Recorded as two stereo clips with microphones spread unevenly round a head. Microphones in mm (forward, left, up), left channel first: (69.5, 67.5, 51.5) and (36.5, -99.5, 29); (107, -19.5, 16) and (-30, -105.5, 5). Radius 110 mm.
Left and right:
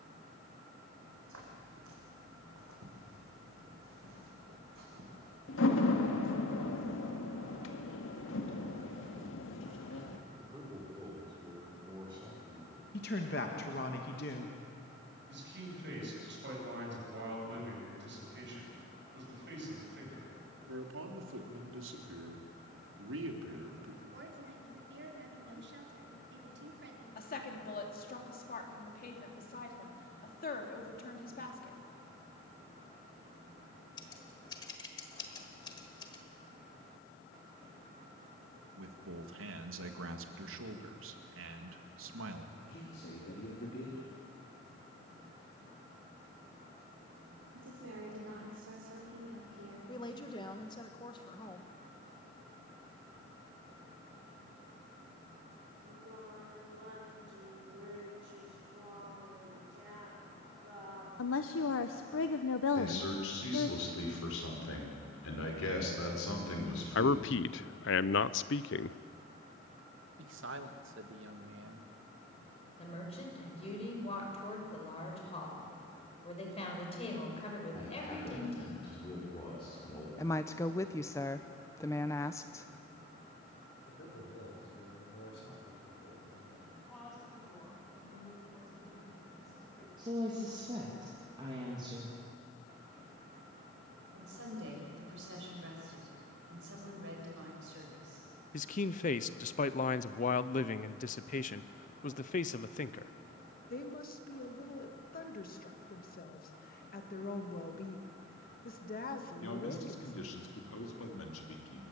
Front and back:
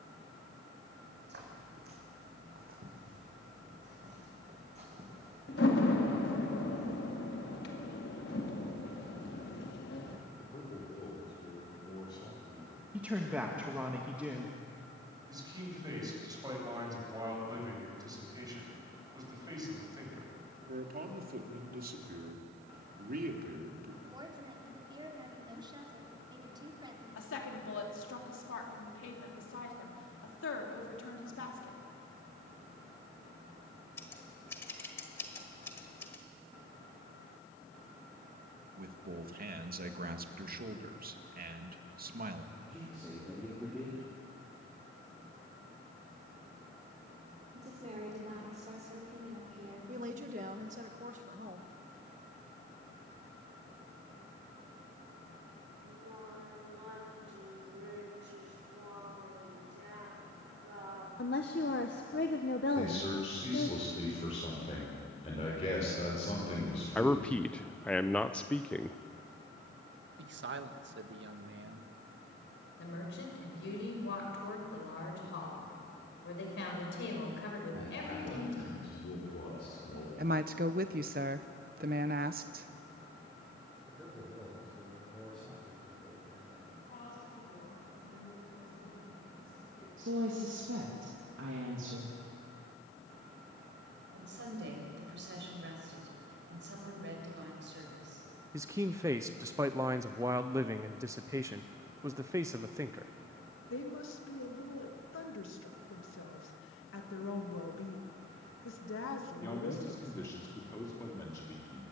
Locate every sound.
1.1 s footsteps: 135° right, 5 m; by 5.4 s 95° right, 7 m
5.5 s a door slam: 80° left, 2 m
10.4 s a man speaking: 20° right, 5.5 m
12.9 s a man speaking: 125° left, 1.5 m
15.3 s a man speaking: 80° right, 9 m
20.7 s a man speaking: 115° right, 3 m
24.0 s a woman speaking: 80° right, 4 m
27.1 s a woman speaking: 40° left, 3.5 m
34.0 s scissors: 85° left, 1.4 m
38.8 s a man speaking: 115° right, 2.0 m
42.5 s a man speaking: 120° left, 3 m
47.5 s a woman speaking: 100° right, 4 m
49.9 s a woman speaking: 150° left, 1.4 m
55.8 s singing: 140° right, 9 m
61.2 s a woman speaking: 80° left, 0.9 m
62.8 s a man speaking: 100° left, 5 m
67.0 s a man speaking: 115° left, 0.5 m
70.2 s a man speaking: 135° right, 1.5 m
72.8 s a woman speaking: 25° left, 6.5 m
77.7 s a man speaking: 20° left, 6 m
80.2 s a woman speaking: 155° left, 0.6 m
83.9 s a man speaking: 120° left, 5 m
86.7 s a woman speaking: 5° left, 9.5 m
90.0 s a woman speaking: 170° right, 2.5 m
94.1 s a woman speaking: 135° right, 6.5 m
98.5 s a man speaking: 135° left, 0.6 m
103.7 s a woman speaking: 40° left, 2.5 m
109.4 s a man speaking: 110° left, 2.5 m